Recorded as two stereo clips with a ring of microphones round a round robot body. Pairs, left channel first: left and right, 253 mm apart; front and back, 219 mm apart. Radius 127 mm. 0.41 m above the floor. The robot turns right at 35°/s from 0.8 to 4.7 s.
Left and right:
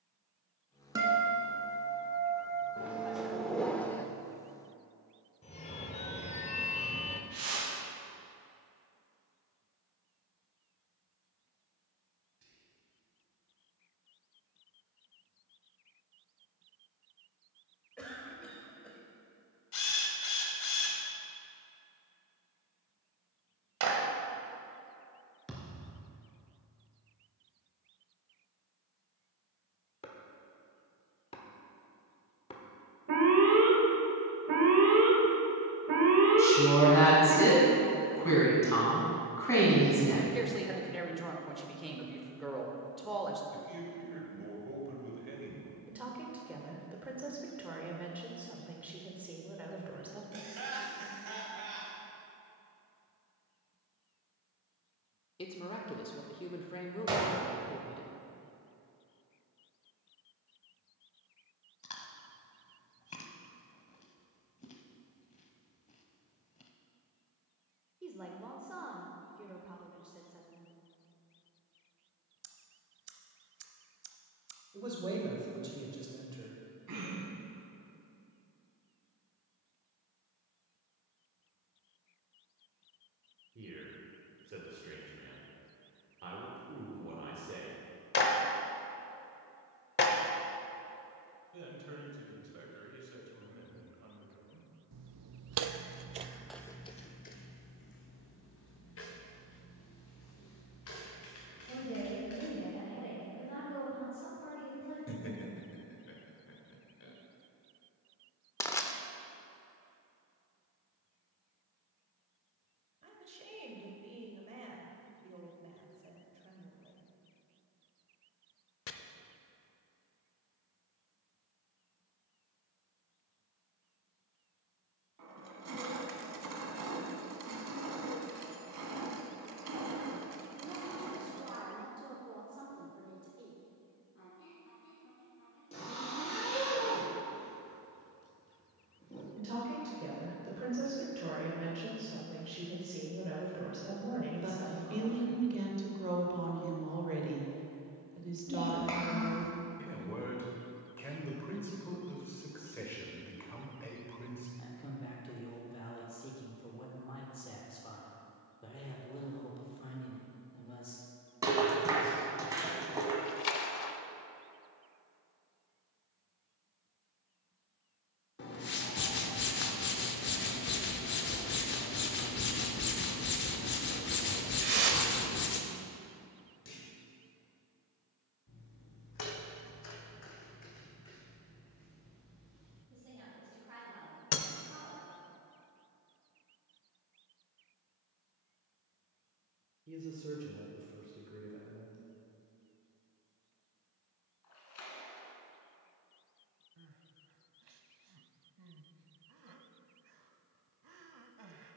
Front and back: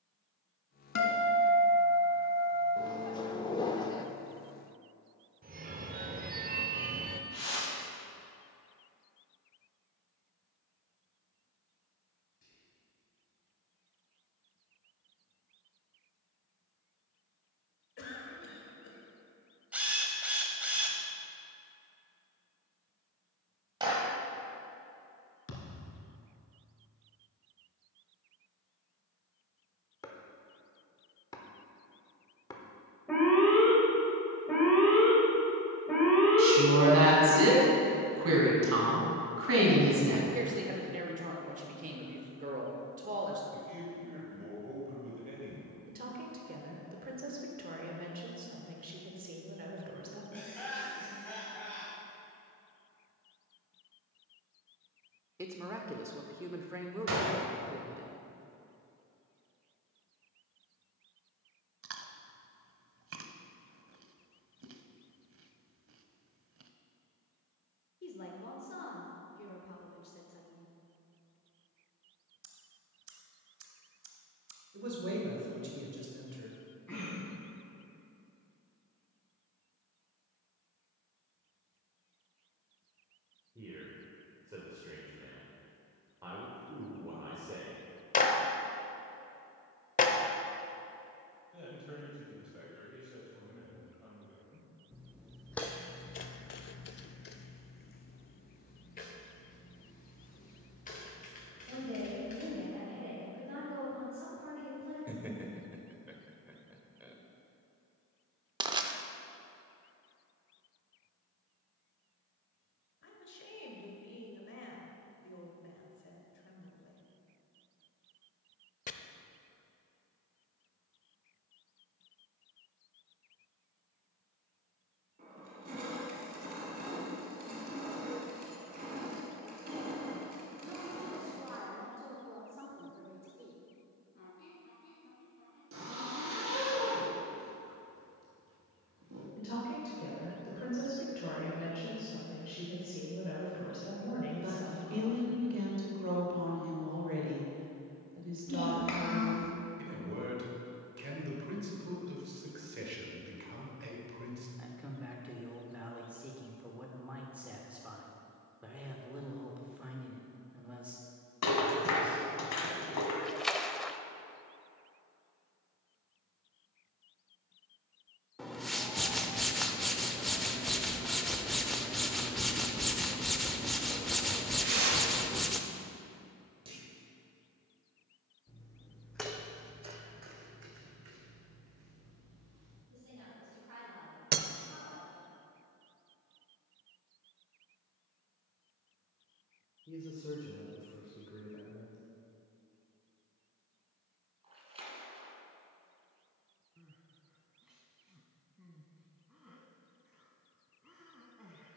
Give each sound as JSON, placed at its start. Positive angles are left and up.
{"t": 0.9, "sound": "a guitar", "azimuth_deg": -15, "distance_m": 1.4}
{"t": 2.8, "sound": "a microwave", "azimuth_deg": -20, "distance_m": 0.5}
{"t": 5.4, "sound": "a phone ringing", "azimuth_deg": 145, "distance_m": 0.7}
{"t": 7.3, "sound": "a whoosh", "azimuth_deg": -55, "distance_m": 3.5}
{"t": 12.4, "sound": "whispering", "azimuth_deg": -55, "distance_m": 3.5}
{"t": 18.0, "sound": "a cough", "azimuth_deg": 5, "distance_m": 2.0}
{"t": 19.7, "sound": "a drill", "azimuth_deg": 95, "distance_m": 1.4}
{"t": 23.8, "sound": "a clap", "azimuth_deg": -110, "distance_m": 1.6}
{"t": 25.5, "sound": "a thud", "azimuth_deg": 0, "distance_m": 2.0}
{"t": 30.0, "sound": "chopping", "azimuth_deg": 55, "distance_m": 1.1}
{"t": 33.1, "sound": "an alarm", "azimuth_deg": -85, "distance_m": 1.6}
{"t": 36.4, "sound": "a woman speaking", "azimuth_deg": 170, "distance_m": 3.0}
{"t": 40.3, "sound": "a man speaking", "azimuth_deg": 180, "distance_m": 1.1}
{"t": 43.5, "sound": "a man speaking", "azimuth_deg": -130, "distance_m": 2.0}
{"t": 45.9, "sound": "a woman speaking", "azimuth_deg": -170, "distance_m": 1.4}
{"t": 50.3, "sound": "laughter", "azimuth_deg": -85, "distance_m": 3.0}
{"t": 55.4, "sound": "a woman speaking", "azimuth_deg": 120, "distance_m": 0.8}
{"t": 57.1, "sound": "a gunshot", "azimuth_deg": -160, "distance_m": 1.7}
{"t": 61.8, "sound": "chewing", "azimuth_deg": 155, "distance_m": 0.8}
{"t": 68.0, "sound": "a woman speaking", "azimuth_deg": -5, "distance_m": 1.0}
{"t": 72.4, "sound": "ticking", "azimuth_deg": -140, "distance_m": 0.8}
{"t": 74.7, "sound": "a man speaking", "azimuth_deg": -160, "distance_m": 1.9}
{"t": 76.9, "sound": "throat clearing", "azimuth_deg": -85, "distance_m": 3.5}
{"t": 83.5, "sound": "a man speaking", "azimuth_deg": -110, "distance_m": 1.3}
{"t": 88.1, "sound": "a clap", "azimuth_deg": 45, "distance_m": 1.0}
{"t": 91.5, "sound": "a man speaking", "azimuth_deg": -95, "distance_m": 2.0}
{"t": 94.9, "sound": "footsteps", "azimuth_deg": -100, "distance_m": 1.0}
{"t": 101.7, "sound": "a woman speaking", "azimuth_deg": 140, "distance_m": 3.0}
{"t": 105.1, "sound": "laughter", "azimuth_deg": 100, "distance_m": 1.7}
{"t": 108.6, "sound": "crushing", "azimuth_deg": 150, "distance_m": 0.5}
{"t": 113.0, "sound": "a woman speaking", "azimuth_deg": -30, "distance_m": 1.6}
{"t": 118.9, "sound": "chopping", "azimuth_deg": 55, "distance_m": 0.6}
{"t": 125.2, "sound": "crushing", "azimuth_deg": -120, "distance_m": 1.1}
{"t": 130.6, "sound": "a woman speaking", "azimuth_deg": -125, "distance_m": 1.3}
{"t": 134.2, "sound": "a squeak", "azimuth_deg": 45, "distance_m": 3.0}
{"t": 135.7, "sound": "a zipper", "azimuth_deg": 155, "distance_m": 3.5}
{"t": 139.4, "sound": "a woman speaking", "azimuth_deg": -35, "distance_m": 1.7}
{"t": 144.4, "sound": "a woman speaking", "azimuth_deg": -140, "distance_m": 1.6}
{"t": 148.5, "sound": "a child speaking", "azimuth_deg": 15, "distance_m": 1.7}
{"t": 149.8, "sound": "a man speaking", "azimuth_deg": 170, "distance_m": 1.7}
{"t": 154.6, "sound": "a man speaking", "azimuth_deg": 105, "distance_m": 1.4}
{"t": 161.4, "sound": "a rattle", "azimuth_deg": -15, "distance_m": 1.5}
{"t": 163.2, "sound": "a splash", "azimuth_deg": 90, "distance_m": 0.7}
{"t": 168.4, "sound": "a whoosh", "azimuth_deg": 90, "distance_m": 0.8}
{"t": 174.6, "sound": "a whoosh", "azimuth_deg": -135, "distance_m": 1.2}
{"t": 176.7, "sound": "a clunk", "azimuth_deg": 120, "distance_m": 1.9}
{"t": 178.5, "sound": "footsteps", "azimuth_deg": 65, "distance_m": 2.0}
{"t": 182.9, "sound": "a woman speaking", "azimuth_deg": -160, "distance_m": 3.0}
{"t": 184.3, "sound": "breaking glass", "azimuth_deg": 130, "distance_m": 0.5}
{"t": 189.9, "sound": "a man speaking", "azimuth_deg": -55, "distance_m": 1.2}
{"t": 194.4, "sound": "a splash", "azimuth_deg": 115, "distance_m": 1.7}
{"t": 196.8, "sound": "crying", "azimuth_deg": -95, "distance_m": 0.8}